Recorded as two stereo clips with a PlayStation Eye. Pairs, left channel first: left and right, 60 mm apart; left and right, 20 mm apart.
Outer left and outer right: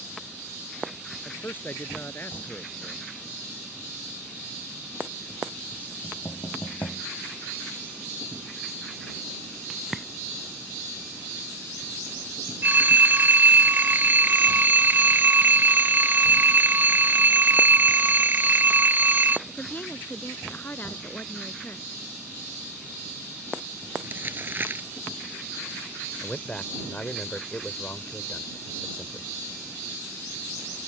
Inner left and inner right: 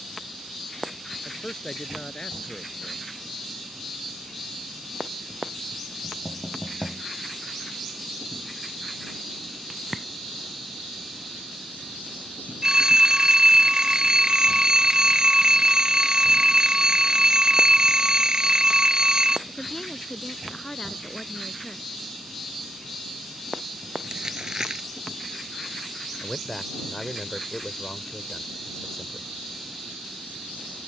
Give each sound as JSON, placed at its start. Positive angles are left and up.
{"t": 1.2, "sound": "a man speaking", "side_deg": 40}
{"t": 6.0, "sound": "knocking", "side_deg": 65}
{"t": 9.7, "sound": "a whoosh", "side_deg": -10}
{"t": 12.6, "sound": "a phone ringing", "side_deg": -40}
{"t": 19.5, "sound": "a woman speaking", "side_deg": 30}
{"t": 24.0, "sound": "crumpling", "side_deg": -35}
{"t": 26.2, "sound": "a man speaking", "side_deg": 25}